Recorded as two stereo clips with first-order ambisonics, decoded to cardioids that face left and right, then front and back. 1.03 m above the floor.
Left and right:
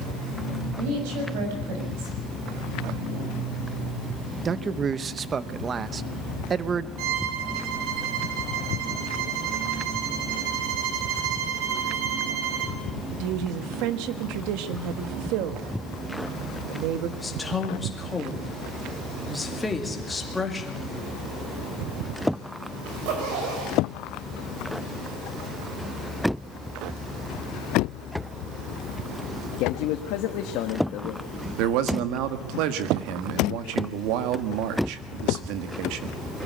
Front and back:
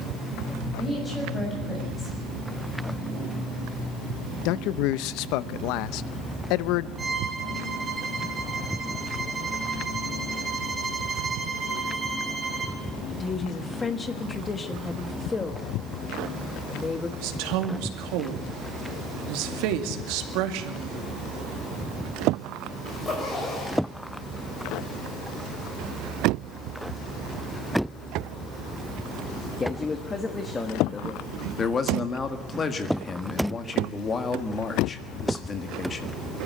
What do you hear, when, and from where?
0.8 s a woman speaking: 80° right, 7.5 m
4.5 s a man speaking: 25° right, 0.7 m
7.0 s a violin: 105° right, 2 m
13.1 s a woman speaking: 75° right, 1.5 m
17.2 s a woman speaking: 170° left, 2.5 m
22.9 s a zipper: 70° right, 6 m
29.6 s a man speaking: 70° left, 1.4 m
31.6 s a man speaking: 70° right, 1.6 m